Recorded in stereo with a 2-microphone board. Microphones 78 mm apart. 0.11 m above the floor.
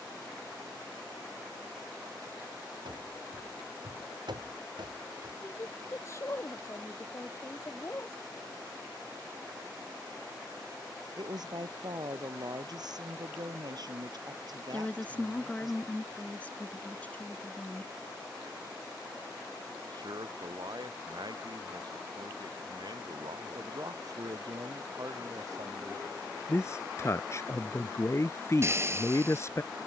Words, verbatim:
It was by far the largest single donation which up to that There was a small garden and place where the beach trees were grown. Sheriff Goliath Maggie was appointed Commander Ryan. The rocks were again parting asunder. This touch of the gray feet made a spectacle.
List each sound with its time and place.
2.9 s running footsteps: 65° right (ahead or behind); by 5.3 s 70° right (ahead or behind)
5.4 s a woman speaking: 35° left (ahead or behind)
11.2 s a woman speaking: 60° right (ahead or behind)
14.7 s a woman speaking: 20° left (ahead or behind)
19.9 s a man speaking: 60° right (ahead or behind)
23.6 s a man speaking: 45° right (ahead or behind)
26.5 s a man speaking: 40° left (ahead or behind)
28.6 s frying: 35° right (ahead or behind)